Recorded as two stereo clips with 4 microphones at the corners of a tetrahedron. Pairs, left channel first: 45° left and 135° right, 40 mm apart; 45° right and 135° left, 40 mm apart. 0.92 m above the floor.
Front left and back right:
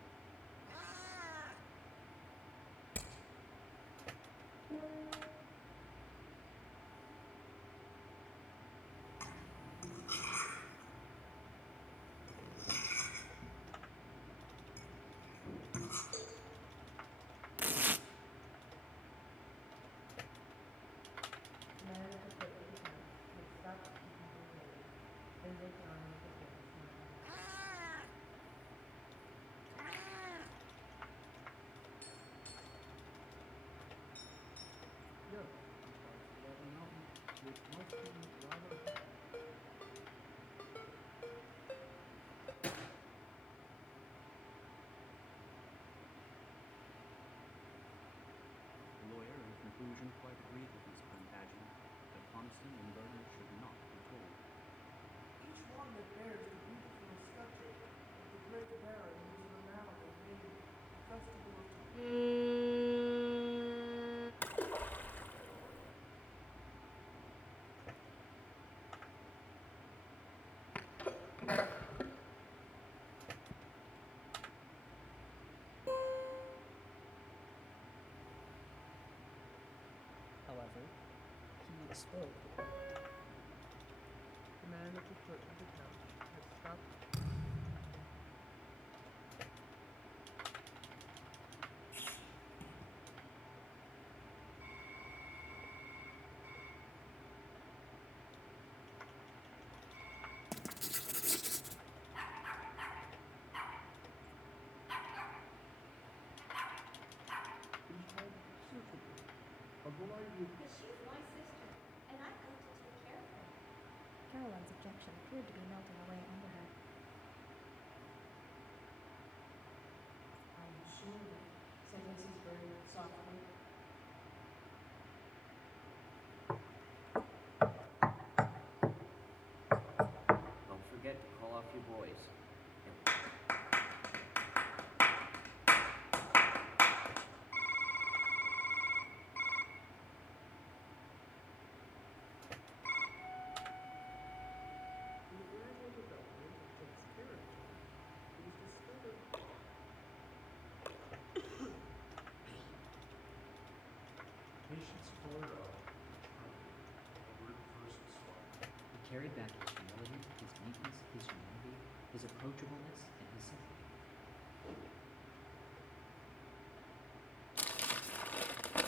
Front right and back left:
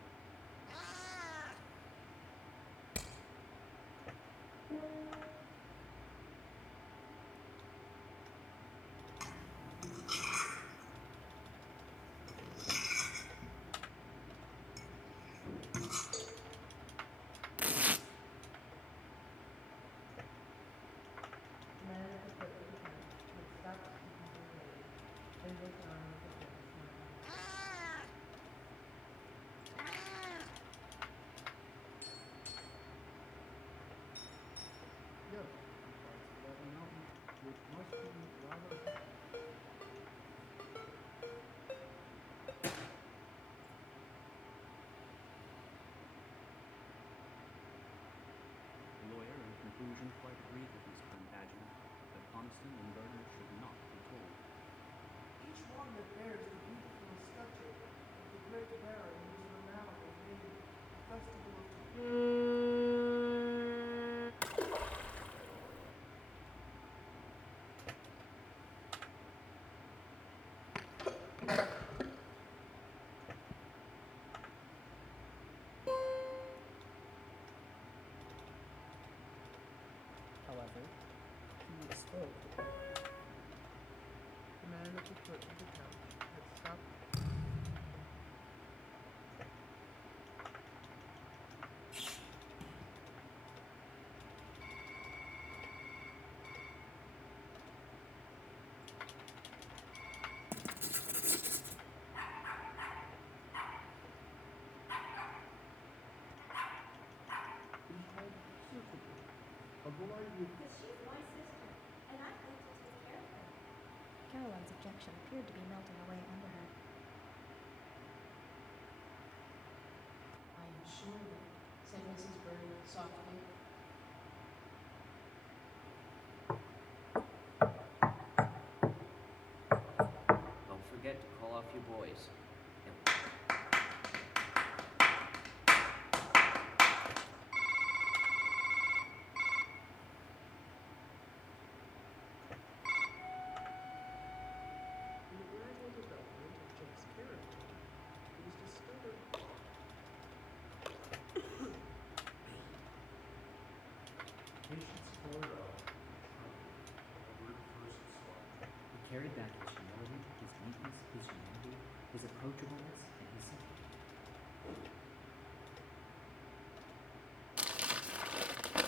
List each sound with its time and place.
0.7 s a cat meowing: 135° right, 0.9 m
3.0 s hammering: 10° left, 3.5 m
4.7 s a piano: 85° right, 9 m
9.2 s cutlery clinking: 50° left, 4 m
16.1 s a cowbell: 40° left, 4.5 m
17.6 s tearing paper: 175° right, 0.6 m
21.8 s a woman speaking: 90° right, 6.5 m
27.2 s a cat meowing: 110° right, 0.7 m
29.9 s a finger snap: straight ahead, 4.5 m
32.0 s tapping: 5° right, 8.5 m
35.3 s a man speaking: 130° right, 1.0 m
37.9 s a ringtone: 5° left, 2.5 m
42.6 s a gunshot: 10° right, 4.5 m
49.0 s a man speaking: 5° left, 0.9 m
55.4 s a woman speaking: 110° right, 6.5 m
61.9 s a violin: 70° right, 1.3 m
64.4 s a splash: 10° left, 1.6 m
70.8 s a sneeze: 25° left, 0.9 m
75.9 s a guitar: 155° right, 4.5 m
80.5 s a man speaking: 135° left, 1.0 m
82.6 s a piano: 75° right, 1.3 m
84.6 s a woman speaking: 170° right, 0.8 m
87.1 s a thud: 55° right, 4.5 m
91.9 s a squeak: 55° left, 3 m
94.6 s typing on a keyboard: 115° right, 5.5 m
100.5 s writing: 135° left, 0.7 m
102.1 s a dog barking: 55° right, 5.5 m
107.9 s a man speaking: 75° right, 1.7 m
110.6 s a woman speaking: 65° right, 8 m
114.3 s a woman speaking: 130° right, 1.6 m
120.5 s a woman speaking: 25° left, 5 m
126.5 s knocking: 30° right, 0.6 m
130.7 s a man speaking: 135° right, 2.5 m
133.1 s a clap: 35° left, 1.7 m
137.5 s typing on a keyboard: 45° left, 1.8 m
143.2 s a flute: 30° left, 0.9 m
145.3 s a woman speaking: 55° left, 3.5 m
149.3 s chopping: 40° left, 4 m
151.3 s a cough: 25° right, 3 m
154.7 s a man speaking: 65° right, 9.5 m
158.9 s a man speaking: 15° right, 2.5 m
164.6 s a whoosh: 75° right, 3 m
167.6 s crumpling: 80° left, 0.8 m